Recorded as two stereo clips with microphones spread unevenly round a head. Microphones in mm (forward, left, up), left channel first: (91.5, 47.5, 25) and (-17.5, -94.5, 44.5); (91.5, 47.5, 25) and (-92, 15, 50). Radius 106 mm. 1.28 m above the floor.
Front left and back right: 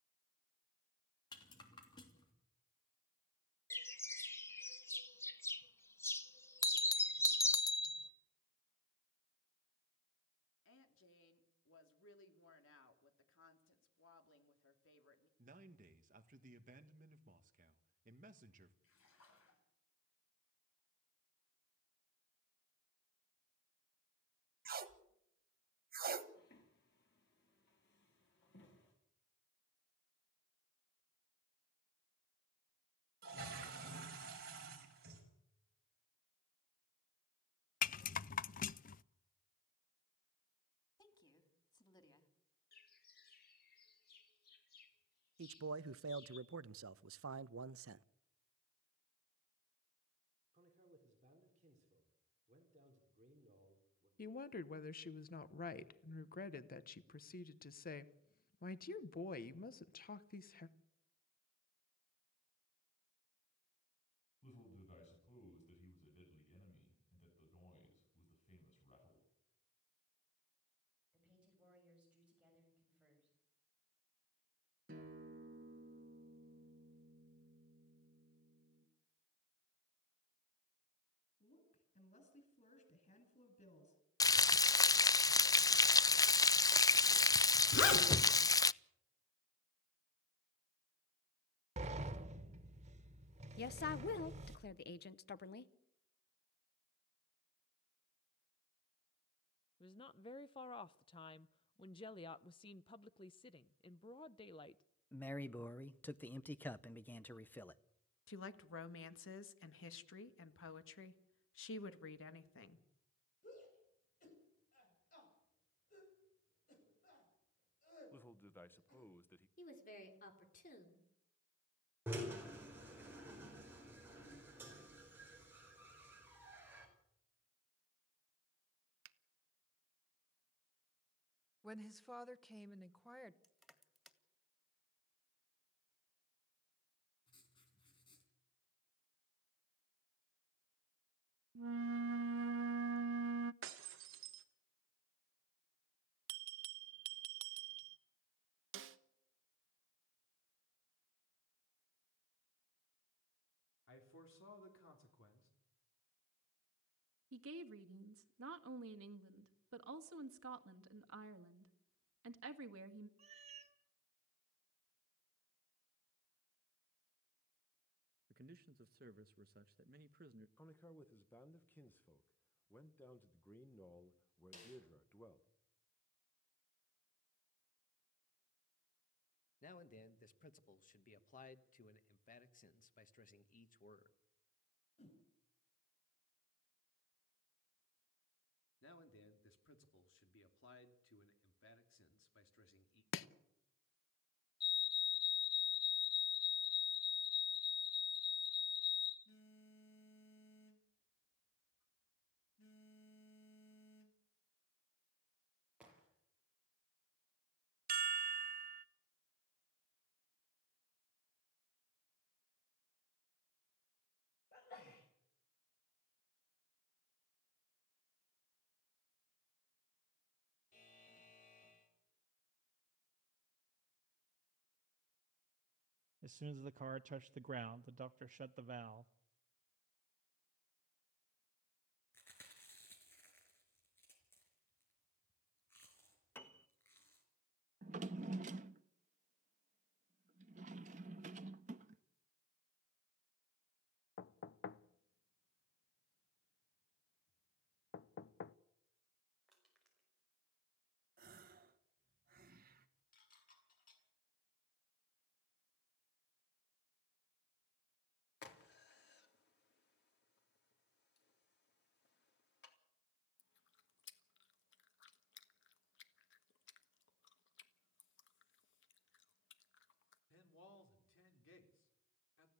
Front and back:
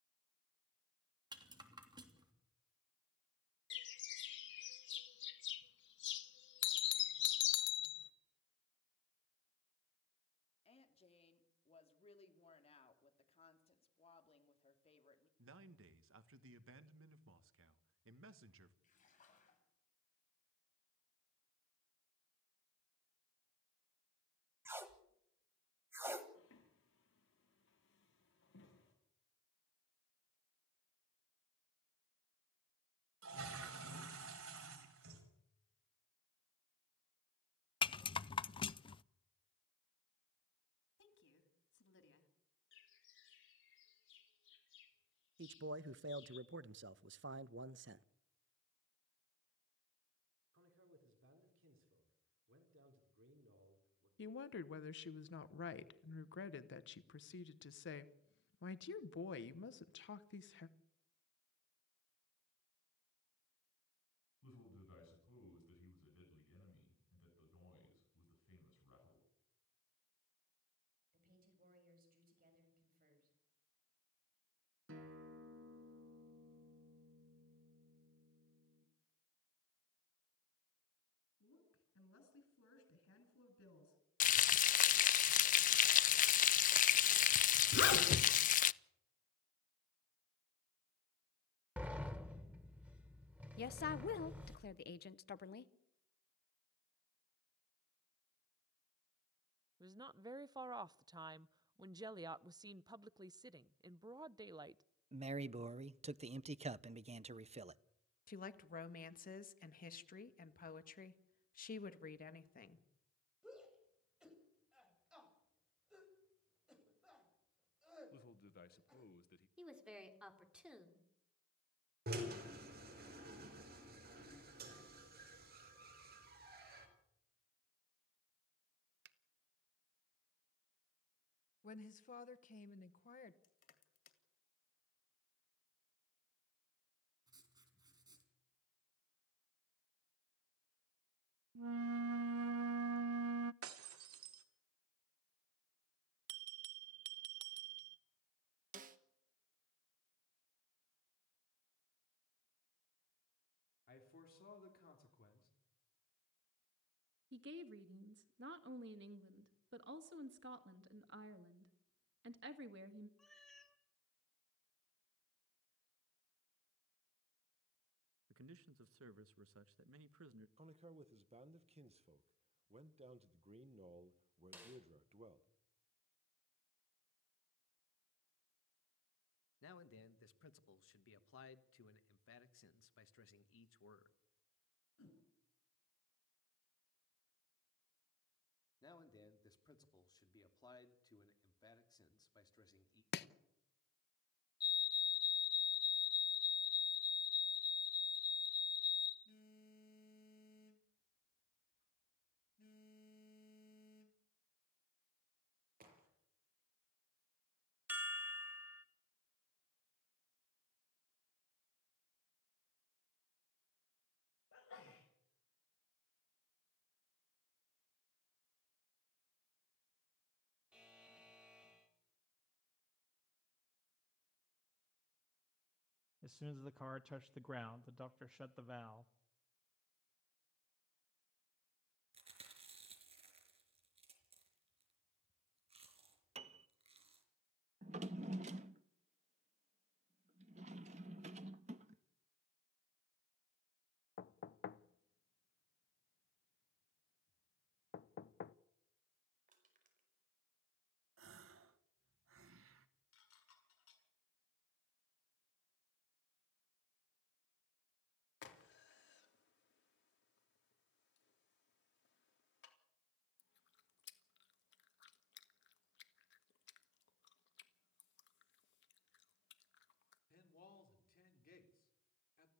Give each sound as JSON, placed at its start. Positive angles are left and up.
{"t": 1.3, "sound": "a rattle", "azimuth_deg": 120, "distance_m": 3.0}
{"t": 3.7, "sound": "a bird", "azimuth_deg": -25, "distance_m": 1.5}
{"t": 6.6, "sound": "a bell", "azimuth_deg": -15, "distance_m": 1.3}
{"t": 10.7, "sound": "a woman speaking", "azimuth_deg": 70, "distance_m": 3.0}
{"t": 15.4, "sound": "a man speaking", "azimuth_deg": 180, "distance_m": 1.6}
{"t": 18.8, "sound": "a splash", "azimuth_deg": 60, "distance_m": 7.5}
{"t": 24.6, "sound": "tape being pulled", "azimuth_deg": -90, "distance_m": 1.8}
{"t": 26.4, "sound": "footsteps", "azimuth_deg": 20, "distance_m": 9.0}
{"t": 33.2, "sound": "a toilet flushing", "azimuth_deg": -175, "distance_m": 5.5}
{"t": 37.8, "sound": "a rattle", "azimuth_deg": 60, "distance_m": 0.6}
{"t": 41.0, "sound": "a woman speaking", "azimuth_deg": -15, "distance_m": 3.5}
{"t": 42.7, "sound": "a bird", "azimuth_deg": 20, "distance_m": 4.5}
{"t": 45.4, "sound": "a man speaking", "azimuth_deg": -135, "distance_m": 0.6}
{"t": 50.5, "sound": "a man speaking", "azimuth_deg": 175, "distance_m": 4.0}
{"t": 54.2, "sound": "a woman speaking", "azimuth_deg": 20, "distance_m": 1.1}
{"t": 64.4, "sound": "a man speaking", "azimuth_deg": 0, "distance_m": 7.0}
{"t": 71.1, "sound": "a woman speaking", "azimuth_deg": 150, "distance_m": 7.5}
{"t": 74.9, "sound": "a guitar", "azimuth_deg": 180, "distance_m": 4.0}
{"t": 81.4, "sound": "a woman speaking", "azimuth_deg": 5, "distance_m": 9.5}
{"t": 84.2, "sound": "frying", "azimuth_deg": -10, "distance_m": 0.5}
{"t": 87.7, "sound": "a zipper", "azimuth_deg": 40, "distance_m": 4.5}
{"t": 91.8, "sound": "a sliding door", "azimuth_deg": -95, "distance_m": 1.2}
{"t": 93.6, "sound": "a woman speaking", "azimuth_deg": 35, "distance_m": 1.1}
{"t": 99.8, "sound": "a woman speaking", "azimuth_deg": 120, "distance_m": 0.6}
{"t": 105.1, "sound": "a man speaking", "azimuth_deg": 130, "distance_m": 0.7}
{"t": 108.3, "sound": "a woman speaking", "azimuth_deg": 55, "distance_m": 1.7}
{"t": 113.4, "sound": "a shout", "azimuth_deg": 105, "distance_m": 8.5}
{"t": 118.1, "sound": "a man speaking", "azimuth_deg": -25, "distance_m": 1.2}
{"t": 119.6, "sound": "a woman speaking", "azimuth_deg": 105, "distance_m": 3.5}
{"t": 122.1, "sound": "a drill", "azimuth_deg": 150, "distance_m": 4.5}
{"t": 129.1, "sound": "a finger snap", "azimuth_deg": -125, "distance_m": 0.9}
{"t": 131.6, "sound": "a woman speaking", "azimuth_deg": -35, "distance_m": 1.2}
{"t": 133.4, "sound": "crushing", "azimuth_deg": -35, "distance_m": 2.0}
{"t": 137.3, "sound": "writing", "azimuth_deg": 125, "distance_m": 4.0}
{"t": 141.6, "sound": "a flute", "azimuth_deg": -155, "distance_m": 0.5}
{"t": 143.6, "sound": "breaking glass", "azimuth_deg": -155, "distance_m": 1.8}
{"t": 146.3, "sound": "a bell", "azimuth_deg": -130, "distance_m": 0.9}
{"t": 148.7, "sound": "a snare drum", "azimuth_deg": -115, "distance_m": 1.3}
{"t": 153.9, "sound": "a man speaking", "azimuth_deg": 50, "distance_m": 3.5}
{"t": 157.3, "sound": "a woman speaking", "azimuth_deg": -130, "distance_m": 1.8}
{"t": 163.2, "sound": "a cat meowing", "azimuth_deg": -85, "distance_m": 1.5}
{"t": 168.3, "sound": "a man speaking", "azimuth_deg": -175, "distance_m": 0.9}
{"t": 170.6, "sound": "a man speaking", "azimuth_deg": 130, "distance_m": 1.3}
{"t": 174.5, "sound": "a snare drum", "azimuth_deg": 110, "distance_m": 5.5}
{"t": 179.6, "sound": "a man speaking", "azimuth_deg": 5, "distance_m": 1.4}
{"t": 185.0, "sound": "a whoosh", "azimuth_deg": 0, "distance_m": 7.0}
{"t": 188.8, "sound": "a man speaking", "azimuth_deg": 80, "distance_m": 2.5}
{"t": 193.1, "sound": "chopping", "azimuth_deg": 45, "distance_m": 0.8}
{"t": 194.6, "sound": "a fire alarm", "azimuth_deg": 35, "distance_m": 3.5}
{"t": 199.2, "sound": "a phone buzzing", "azimuth_deg": 50, "distance_m": 3.0}
{"t": 205.8, "sound": "a crack", "azimuth_deg": 150, "distance_m": 7.0}
{"t": 207.9, "sound": "a chime", "azimuth_deg": -90, "distance_m": 1.4}
{"t": 214.5, "sound": "a sneeze", "azimuth_deg": 20, "distance_m": 6.0}
{"t": 220.7, "sound": "a buzzer", "azimuth_deg": 105, "distance_m": 4.0}
{"t": 226.2, "sound": "a man speaking", "azimuth_deg": -80, "distance_m": 0.6}
{"t": 232.1, "sound": "chewing", "azimuth_deg": 135, "distance_m": 4.5}
{"t": 236.3, "sound": "a piano", "azimuth_deg": 135, "distance_m": 1.3}
{"t": 237.8, "sound": "a drawer", "azimuth_deg": -145, "distance_m": 0.6}
{"t": 244.2, "sound": "knocking", "azimuth_deg": 35, "distance_m": 0.6}
{"t": 249.5, "sound": "crushing", "azimuth_deg": 140, "distance_m": 5.5}
{"t": 251.2, "sound": "a gasp", "azimuth_deg": -175, "distance_m": 1.3}
{"t": 253.1, "sound": "dishes clattering", "azimuth_deg": 10, "distance_m": 9.0}
{"t": 258.4, "sound": "a crack", "azimuth_deg": 30, "distance_m": 3.5}
{"t": 263.4, "sound": "chewing", "azimuth_deg": 35, "distance_m": 1.5}
{"t": 270.3, "sound": "a man speaking", "azimuth_deg": 50, "distance_m": 4.5}